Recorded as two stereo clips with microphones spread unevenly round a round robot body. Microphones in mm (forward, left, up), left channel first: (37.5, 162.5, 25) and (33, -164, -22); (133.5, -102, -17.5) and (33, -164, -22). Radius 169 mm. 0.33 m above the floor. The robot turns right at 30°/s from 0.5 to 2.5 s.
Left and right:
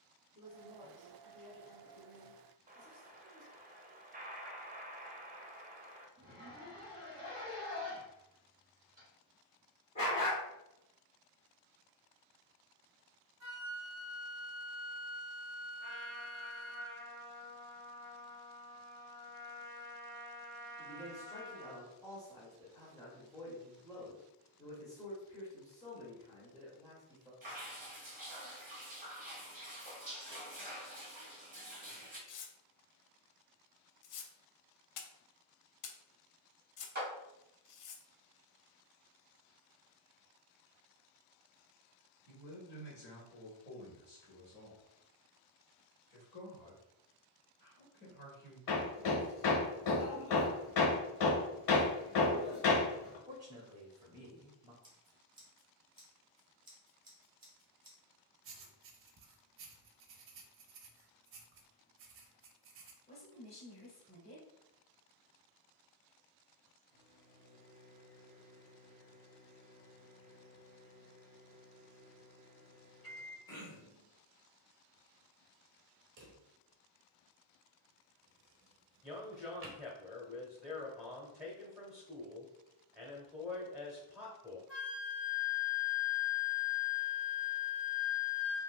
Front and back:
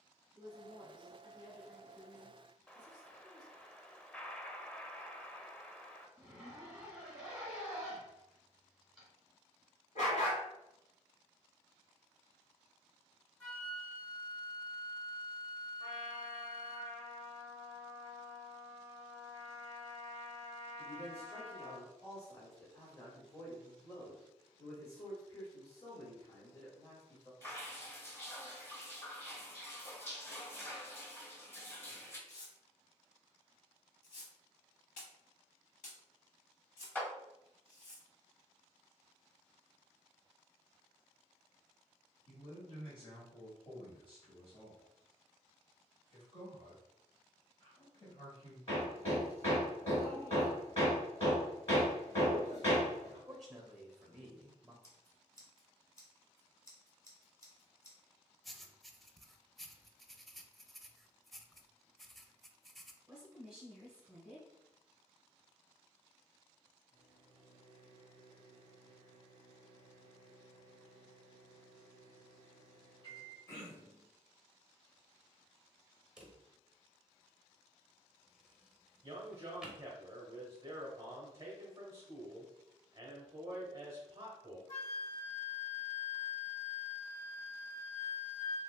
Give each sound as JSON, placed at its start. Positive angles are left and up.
{"t": 0.3, "sound": "a woman speaking", "azimuth_deg": -170, "distance_m": 1.1}
{"t": 2.7, "sound": "an explosion", "azimuth_deg": -45, "distance_m": 0.5}
{"t": 6.2, "sound": "a zipper", "azimuth_deg": -65, "distance_m": 1.6}
{"t": 9.9, "sound": "a dog barking", "azimuth_deg": 20, "distance_m": 1.6}
{"t": 13.4, "sound": "a flute", "azimuth_deg": -50, "distance_m": 1.3}
{"t": 15.8, "sound": "a trumpet", "azimuth_deg": -125, "distance_m": 1.1}
{"t": 20.8, "sound": "a man speaking", "azimuth_deg": 5, "distance_m": 0.9}
{"t": 27.4, "sound": "dripping", "azimuth_deg": -35, "distance_m": 1.6}
{"t": 32.3, "sound": "tearing paper", "azimuth_deg": 50, "distance_m": 0.6}
{"t": 37.0, "sound": "a clap", "azimuth_deg": -45, "distance_m": 1.6}
{"t": 42.3, "sound": "a man speaking", "azimuth_deg": 40, "distance_m": 1.3}
{"t": 48.7, "sound": "hammering", "azimuth_deg": 80, "distance_m": 1.0}
{"t": 53.3, "sound": "a man speaking", "azimuth_deg": -60, "distance_m": 1.1}
{"t": 54.8, "sound": "scissors", "azimuth_deg": -25, "distance_m": 1.2}
{"t": 58.4, "sound": "writing", "azimuth_deg": -60, "distance_m": 0.5}
{"t": 63.1, "sound": "a woman speaking", "azimuth_deg": 150, "distance_m": 1.0}
{"t": 66.9, "sound": "a microwave", "azimuth_deg": -10, "distance_m": 1.4}
{"t": 73.5, "sound": "throat clearing", "azimuth_deg": 5, "distance_m": 1.4}
{"t": 76.2, "sound": "a drawer", "azimuth_deg": -70, "distance_m": 0.8}
{"t": 79.0, "sound": "a man speaking", "azimuth_deg": -160, "distance_m": 0.9}
{"t": 84.7, "sound": "a flute", "azimuth_deg": -20, "distance_m": 1.5}